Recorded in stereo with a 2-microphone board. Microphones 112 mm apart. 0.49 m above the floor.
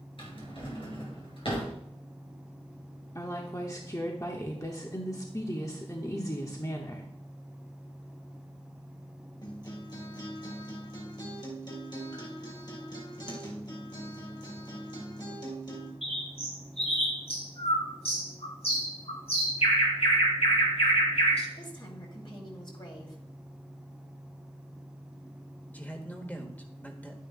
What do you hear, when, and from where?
0.2 s a drawer: 55° left (ahead or behind), 2.5 m
3.1 s a woman speaking: 30° left (ahead or behind), 1.0 m
9.4 s a guitar: 40° left (ahead or behind), 3.5 m
16.0 s a bird: 65° left (ahead or behind), 2.5 m
21.6 s a woman speaking: 45° left (ahead or behind), 2.5 m
25.7 s a man speaking: 15° left (ahead or behind), 1.4 m